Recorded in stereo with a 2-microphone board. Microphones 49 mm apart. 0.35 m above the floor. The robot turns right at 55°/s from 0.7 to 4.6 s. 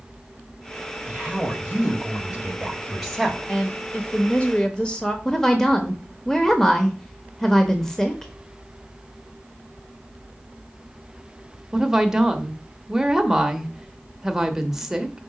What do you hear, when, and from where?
1.1 s a woman speaking: 110° right, 1.6 m; by 3.4 s 15° left, 1.6 m
3.5 s a woman speaking: 20° left (ahead or behind), 0.9 m; by 5.2 s 25° left (ahead or behind), 0.9 m
5.2 s a woman speaking: 10° left (ahead or behind), 0.8 m
11.7 s a woman speaking: 10° right (ahead or behind), 0.8 m